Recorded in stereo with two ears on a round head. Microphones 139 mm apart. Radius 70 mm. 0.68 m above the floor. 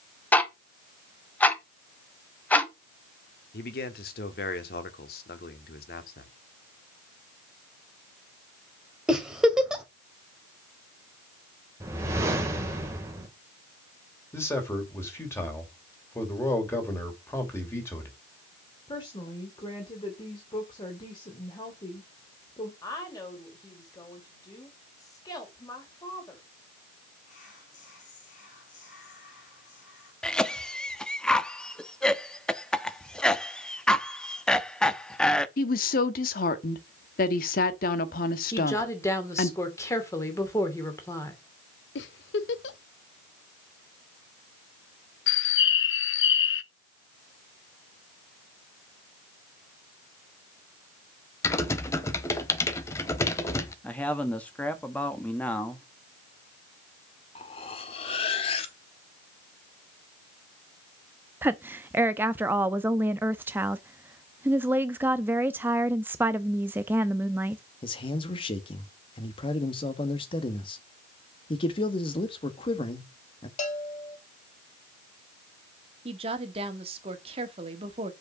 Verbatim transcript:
He began to stow various articles snugly into his knapsack. This effort was futile, for the royal governor promptly vetoed it. Personally, granted that these books are decent and healthy, but I know what he was going to do. Scalp my father. He was so disheartened that he sat down upon a stump. He jotted down the score carefully before he replied. I haven't the scrap about me now. But Eric, after all, was only an earth child, and his legs got very tired in spite of the music and the moonlight. His hands were shaking, and he prided himself on their steadiness. He could feel that his lips were quivering. He jotted down the score carefully before...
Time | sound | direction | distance
0.3 | ticking | 10° left (ahead or behind) | 1.1 m
3.5 | a man speaking | 65° left (ahead or behind) | 1.5 m
9.1 | a giggle | 5° right (ahead or behind) | 1.6 m
11.8 | a whoosh | 15° right (ahead or behind) | 1.8 m
14.3 | a man speaking | 15° left (ahead or behind) | 3 m
18.9 | a woman speaking | 30° left (ahead or behind) | 3 m
22.8 | a woman speaking | 25° left (ahead or behind) | 3.5 m
27.3 | whispering | 55° left (ahead or behind) | 5 m
30.2 | a cough | 5° left (ahead or behind) | 0.8 m
35.6 | a woman speaking | 60° left (ahead or behind) | 1.1 m
38.5 | a woman speaking | 20° left (ahead or behind) | 2.5 m
42.0 | a giggle | 80° left | 1.0 m
45.3 | a bird | 80° left | 0.9 m
51.4 | typing on a keyboard | 20° left (ahead or behind) | 0.9 m
53.8 | a man speaking | 10° left (ahead or behind) | 1.3 m
57.4 | cutlery clinking | 35° left (ahead or behind) | 1.1 m
61.4 | a woman speaking | 10° right (ahead or behind) | 0.6 m
67.8 | a man speaking | 35° left (ahead or behind) | 1.2 m
73.6 | a bell | 50° left (ahead or behind) | 1.8 m
76.0 | a woman speaking | 40° right (ahead or behind) | 1.7 m